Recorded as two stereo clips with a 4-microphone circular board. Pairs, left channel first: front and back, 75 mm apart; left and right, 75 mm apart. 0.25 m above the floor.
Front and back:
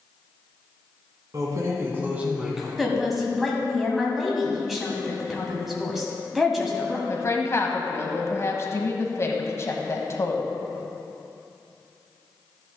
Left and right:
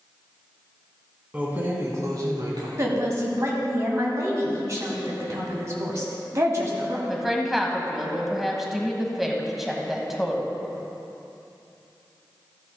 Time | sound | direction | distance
1.3 | keys jangling | 160° right | 1.6 m
2.8 | a woman speaking | 95° right | 1.5 m
7.1 | a woman speaking | 5° right | 1.3 m